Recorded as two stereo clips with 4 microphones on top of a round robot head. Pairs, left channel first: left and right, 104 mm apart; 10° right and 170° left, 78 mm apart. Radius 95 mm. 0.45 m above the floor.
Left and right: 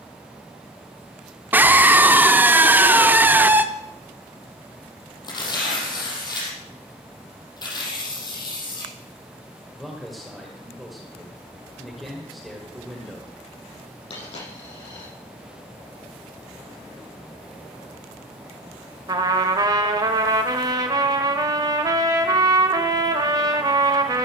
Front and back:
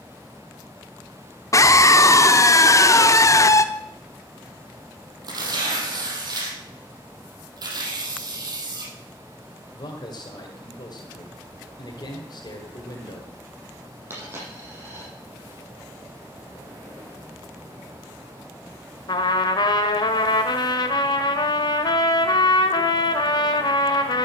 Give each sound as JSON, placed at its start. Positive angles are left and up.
{"t": 1.5, "sound": "a scream", "azimuth_deg": -25, "distance_m": 1.1}
{"t": 5.2, "sound": "tearing paper", "azimuth_deg": 140, "distance_m": 4.5}
{"t": 9.7, "sound": "a man speaking", "azimuth_deg": 0, "distance_m": 2.0}
{"t": 14.1, "sound": "a dropped coin", "azimuth_deg": 110, "distance_m": 7.5}
{"t": 19.1, "sound": "a trumpet", "azimuth_deg": -35, "distance_m": 1.3}